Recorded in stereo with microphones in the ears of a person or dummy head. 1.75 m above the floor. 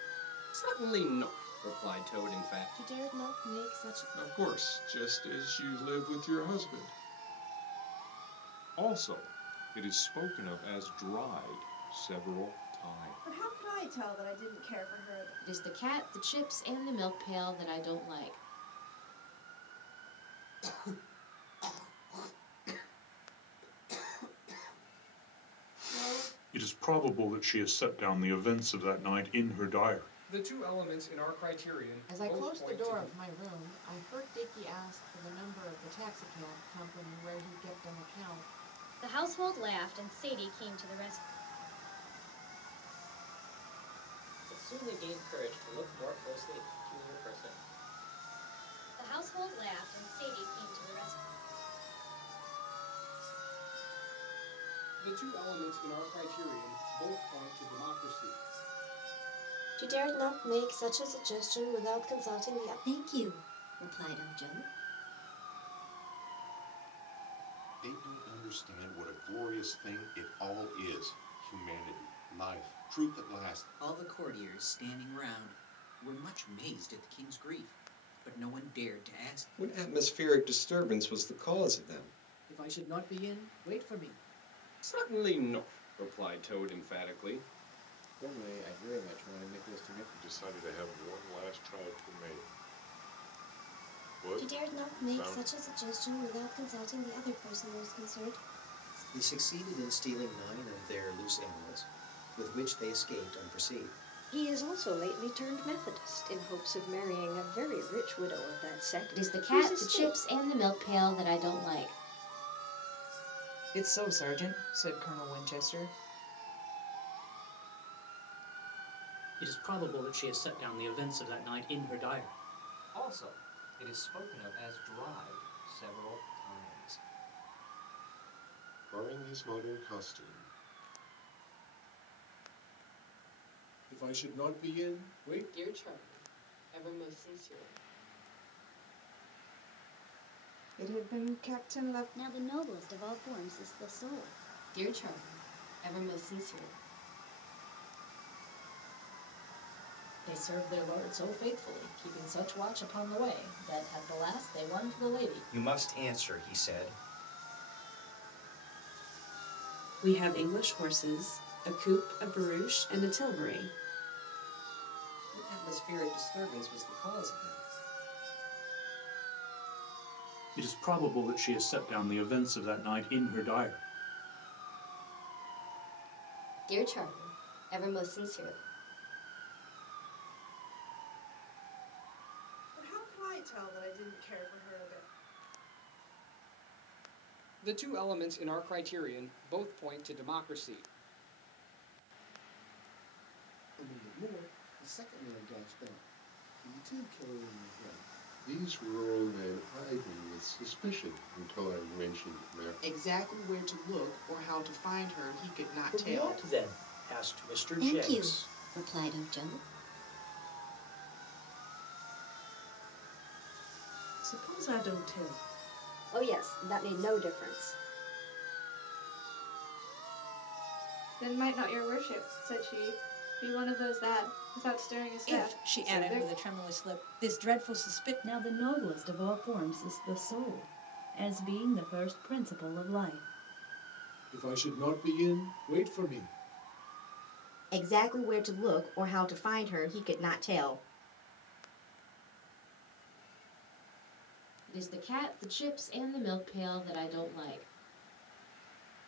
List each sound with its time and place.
0.5 s a man speaking: 55° left (ahead or behind), 0.5 m
2.8 s a woman speaking: 15° right (ahead or behind), 1.3 m
4.1 s a man speaking: 70° left (ahead or behind), 0.7 m
8.8 s a man speaking: 60° left (ahead or behind), 0.5 m
13.2 s a woman speaking: 35° left (ahead or behind), 0.8 m
15.4 s a woman speaking: 80° left, 0.7 m
20.6 s throat clearing: 65° left (ahead or behind), 0.6 m
26.5 s a man speaking: 30° left (ahead or behind), 0.5 m
30.3 s a man speaking: 45° left (ahead or behind), 1.0 m
32.1 s a woman speaking: 20° right (ahead or behind), 1.0 m
39.0 s a woman speaking: 5° left (ahead or behind), 1.2 m
44.5 s a man speaking: 10° left (ahead or behind), 1.3 m
49.0 s a woman speaking: 55° left (ahead or behind), 1.3 m
55.0 s a man speaking: 40° left (ahead or behind), 1.8 m
59.8 s a woman speaking: 15° left (ahead or behind), 1.2 m
62.9 s a woman speaking: 65° left (ahead or behind), 0.9 m
67.8 s a man speaking: 35° left (ahead or behind), 1.8 m
73.8 s a man speaking: 65° left (ahead or behind), 0.9 m
79.6 s a man speaking: 50° left (ahead or behind), 0.7 m
82.5 s a man speaking: 55° left (ahead or behind), 0.6 m
84.8 s a man speaking: 50° left (ahead or behind), 0.7 m
88.2 s a man speaking: 5° right (ahead or behind), 1.7 m
90.1 s a man speaking: centre (ahead or behind), 0.7 m
94.4 s a woman speaking: 30° left (ahead or behind), 0.9 m
99.1 s a man speaking: 55° left (ahead or behind), 0.9 m
104.3 s a woman speaking: 5° left (ahead or behind), 0.6 m
109.1 s a woman speaking: 45° left (ahead or behind), 0.7 m
113.7 s a woman speaking: 15° left (ahead or behind), 0.7 m
119.4 s a man speaking: 25° left (ahead or behind), 1.0 m
122.9 s a man speaking: centre (ahead or behind), 1.6 m
128.9 s a man speaking: centre (ahead or behind), 1.7 m
133.9 s a man speaking: 80° left, 1.0 m
135.5 s a woman speaking: 30° left (ahead or behind), 1.8 m
140.8 s a woman speaking: 70° right (ahead or behind), 0.6 m
142.2 s a woman speaking: 20° left (ahead or behind), 0.6 m
144.7 s a woman speaking: 50° left (ahead or behind), 1.7 m
150.3 s a man speaking: 45° left (ahead or behind), 1.5 m
155.5 s a man speaking: 50° left (ahead or behind), 0.9 m
160.0 s a woman speaking: 45° left (ahead or behind), 1.2 m
165.3 s a man speaking: 20° left (ahead or behind), 1.3 m
170.6 s a man speaking: 60° left (ahead or behind), 0.6 m
176.7 s a woman speaking: 55° left (ahead or behind), 1.2 m
182.8 s a woman speaking: 50° left (ahead or behind), 1.1 m
187.6 s a man speaking: 35° right (ahead or behind), 0.5 m
193.8 s a man speaking: 55° left (ahead or behind), 0.8 m
198.4 s a man speaking: 10° left (ahead or behind), 1.3 m
202.8 s a woman speaking: 45° left (ahead or behind), 1.2 m
205.9 s a man speaking: 30° left (ahead or behind), 1.6 m
207.8 s a woman speaking: 25° right (ahead or behind), 0.7 m
214.2 s a woman speaking: 90° left, 0.8 m
216.1 s a woman speaking: 10° left (ahead or behind), 1.2 m
221.2 s a woman speaking: 40° left (ahead or behind), 1.0 m
225.3 s a woman speaking: 45° right (ahead or behind), 0.6 m
228.2 s a woman speaking: 5° left (ahead or behind), 1.1 m
234.3 s a man speaking: 45° left (ahead or behind), 1.1 m
237.7 s a woman speaking: 30° left (ahead or behind), 0.5 m
244.7 s a woman speaking: 75° left (ahead or behind), 0.8 m